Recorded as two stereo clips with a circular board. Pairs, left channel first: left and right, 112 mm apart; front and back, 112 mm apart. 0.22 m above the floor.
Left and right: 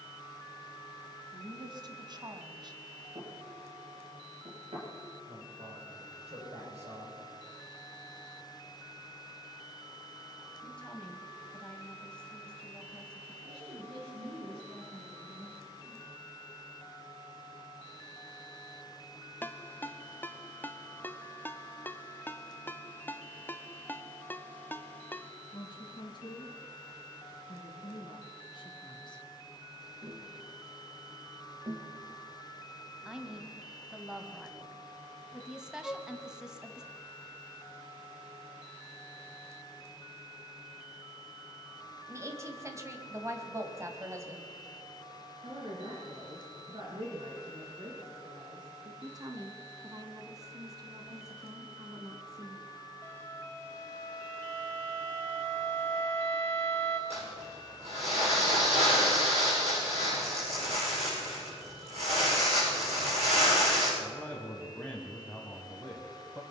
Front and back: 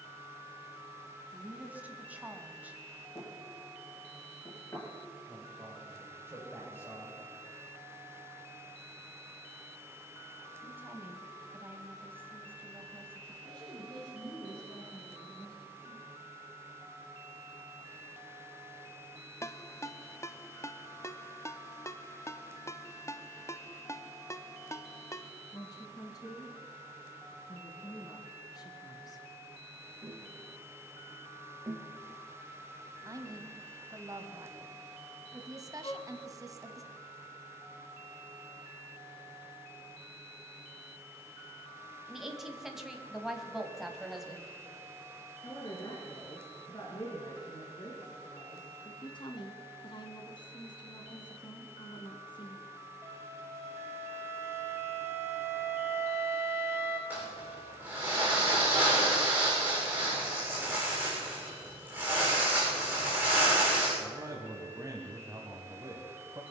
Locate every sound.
1.3 s a woman speaking: 110° right, 1.5 m
3.1 s knocking: 65° right, 4.5 m
5.3 s a man speaking: 110° right, 8 m
10.6 s a woman speaking: 155° left, 1.6 m
13.4 s a woman speaking: 80° right, 4 m
19.4 s a ringtone: 35° left, 0.5 m
25.5 s a woman speaking: 50° left, 2 m
30.0 s tapping: 125° right, 3 m
33.0 s a woman speaking: 170° right, 1.4 m
35.8 s a violin: straight ahead, 1.5 m
42.1 s a woman speaking: 100° right, 1.6 m
45.4 s a woman speaking: 45° right, 2.5 m
49.0 s a woman speaking: 40° right, 1.8 m
53.0 s a flute: 140° left, 1.4 m
57.1 s crumpling: 105° right, 8 m
64.0 s a man speaking: 155° left, 1.7 m